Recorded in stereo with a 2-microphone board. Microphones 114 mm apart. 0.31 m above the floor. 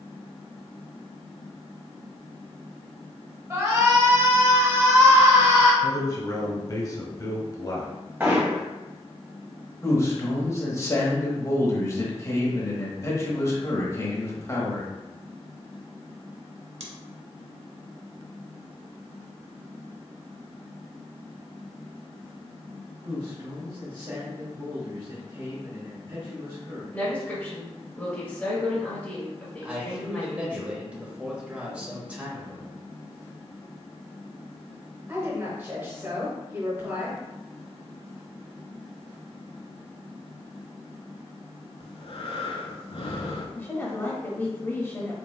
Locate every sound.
3.5 s a shout: 25° right (ahead or behind), 0.9 m
5.8 s a man speaking: 35° left (ahead or behind), 1.3 m
8.2 s hammering: 20° right (ahead or behind), 1.7 m
9.8 s a man speaking: 30° left (ahead or behind), 1.2 m
16.8 s scissors: 65° right (ahead or behind), 0.9 m
23.0 s a man speaking: 40° right (ahead or behind), 1.6 m
26.9 s a woman speaking: 15° left (ahead or behind), 1.4 m
29.6 s a man speaking: 15° right (ahead or behind), 1.1 m
35.1 s a woman speaking: 25° right (ahead or behind), 1.0 m
41.8 s breathing: 60° left (ahead or behind), 0.7 m
43.5 s a woman speaking: 20° left (ahead or behind), 1.3 m